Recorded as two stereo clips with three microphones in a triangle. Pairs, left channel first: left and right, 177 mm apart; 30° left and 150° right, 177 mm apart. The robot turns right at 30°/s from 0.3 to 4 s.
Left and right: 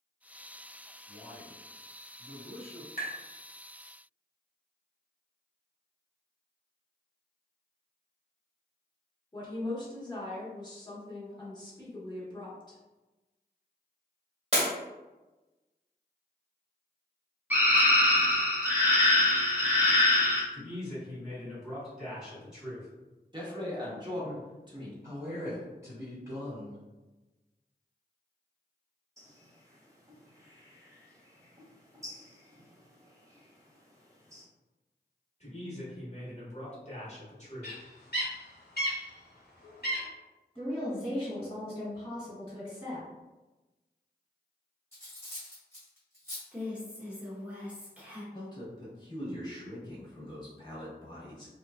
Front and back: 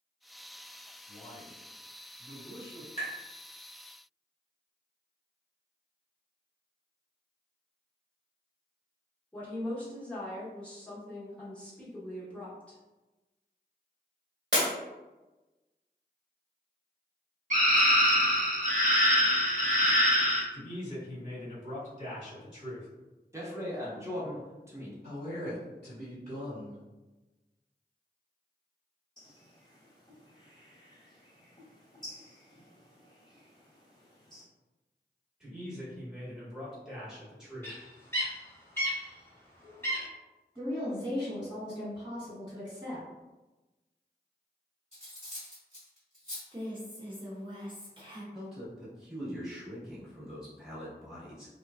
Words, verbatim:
White. Delicious. What he most desired was something unspeakably abrupt. To ease it, he made an abrupt dash at the truth. Jeffrey and Jordan to meet. How were it to be done? To ease it, he made an abrupt dash at the truth. The realization was almost impossible to accept. This is a West Cap. Felt a peculiar shrinking from those pallid bodies.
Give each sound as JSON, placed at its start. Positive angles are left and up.
{"t": 1.1, "sound": "a man speaking", "azimuth_deg": 75, "distance_m": 1.9}
{"t": 3.0, "sound": "tapping", "azimuth_deg": 70, "distance_m": 0.9}
{"t": 9.3, "sound": "a woman speaking", "azimuth_deg": 105, "distance_m": 0.9}
{"t": 14.5, "sound": "breaking glass", "azimuth_deg": -145, "distance_m": 1.1}
{"t": 17.5, "sound": "a scream", "azimuth_deg": -170, "distance_m": 1.1}
{"t": 20.5, "sound": "a man speaking", "azimuth_deg": 175, "distance_m": 1.8}
{"t": 23.3, "sound": "a man speaking", "azimuth_deg": -95, "distance_m": 0.7}
{"t": 25.0, "sound": "a man speaking", "azimuth_deg": -160, "distance_m": 1.6}
{"t": 29.2, "sound": "a bird", "azimuth_deg": -25, "distance_m": 0.8}
{"t": 35.4, "sound": "a man speaking", "azimuth_deg": 125, "distance_m": 1.2}
{"t": 37.6, "sound": "a bird", "azimuth_deg": 105, "distance_m": 1.1}
{"t": 40.5, "sound": "a woman speaking", "azimuth_deg": 150, "distance_m": 1.8}
{"t": 44.9, "sound": "cutlery clinking", "azimuth_deg": 165, "distance_m": 1.4}
{"t": 46.5, "sound": "a woman speaking", "azimuth_deg": -165, "distance_m": 0.8}
{"t": 48.3, "sound": "a man speaking", "azimuth_deg": 125, "distance_m": 1.1}